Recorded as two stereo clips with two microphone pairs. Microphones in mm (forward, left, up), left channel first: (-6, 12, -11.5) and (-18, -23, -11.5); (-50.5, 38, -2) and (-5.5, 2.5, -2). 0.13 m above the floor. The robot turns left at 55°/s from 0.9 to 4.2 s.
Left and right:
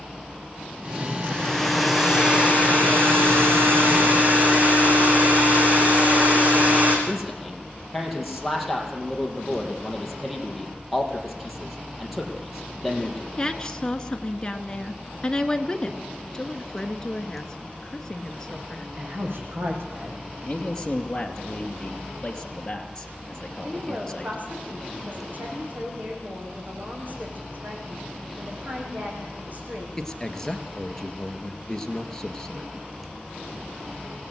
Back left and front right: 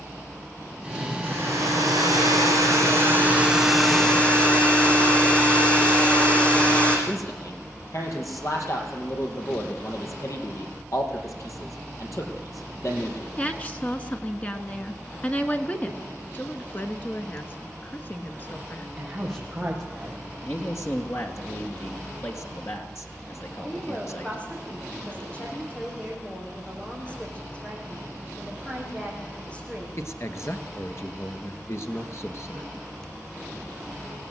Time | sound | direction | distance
1.2 | a hair dryer | 15° left | 5 m
7.1 | a man speaking | 160° left | 4 m
13.4 | a woman speaking | 125° left | 1.4 m
16.3 | a woman speaking | 135° left | 1.3 m
19.0 | a man speaking | 130° right | 6.5 m
20.4 | a man speaking | 140° left | 2.5 m
23.6 | a woman speaking | 145° right | 7.5 m
30.0 | a man speaking | 145° left | 1.7 m